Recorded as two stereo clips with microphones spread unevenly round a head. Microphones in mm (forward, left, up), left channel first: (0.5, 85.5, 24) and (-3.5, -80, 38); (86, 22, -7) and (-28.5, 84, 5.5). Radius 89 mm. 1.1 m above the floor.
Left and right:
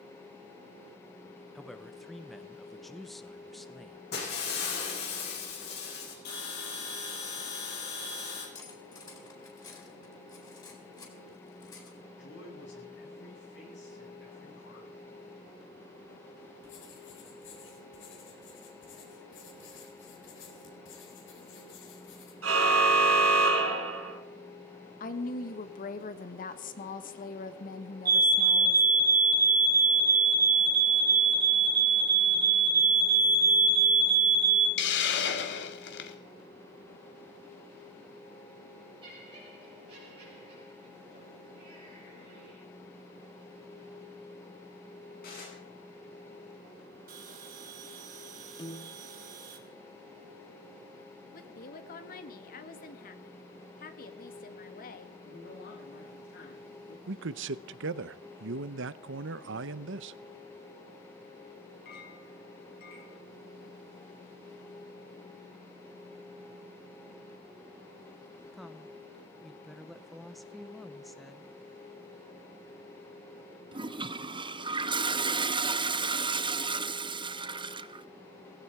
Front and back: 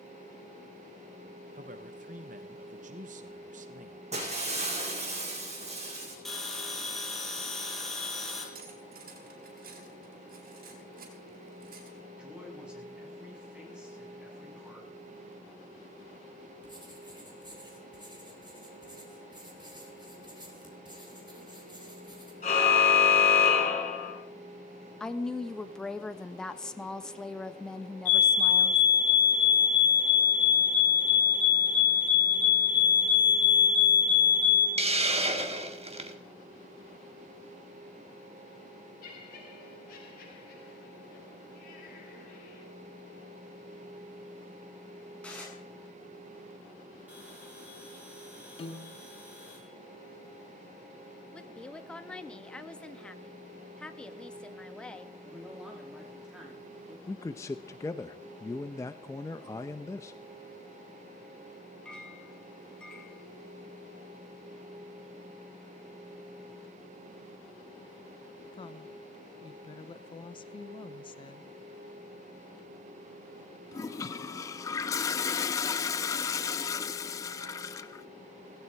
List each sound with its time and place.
1.6 s a man speaking: 175° left, 1.1 m
4.1 s breaking glass: 120° left, 7.5 m
6.2 s a bell: 60° left, 7.5 m
8.6 s cutlery clinking: 155° left, 4 m
12.2 s a man speaking: 65° left, 9.5 m
16.6 s writing: 95° left, 4.5 m
22.4 s a car horn: 85° right, 4.5 m
25.0 s a woman speaking: 55° left, 1.3 m
28.1 s a fire alarm: 65° right, 3.5 m
34.8 s a hiss: 110° left, 1.8 m
39.0 s laughter: 30° right, 6 m
45.2 s dishes clattering: 50° left, 8 m
47.1 s a bell: 130° right, 2.5 m
48.6 s a piano: 20° left, 0.8 m
51.3 s a woman speaking: 55° left, 1.7 m
55.2 s a man speaking: 65° left, 3 m
57.1 s a man speaking: 105° right, 0.7 m
61.9 s a clink: 55° left, 6 m
68.5 s a woman speaking: straight ahead, 1.0 m
73.7 s a toilet flushing: 55° right, 0.7 m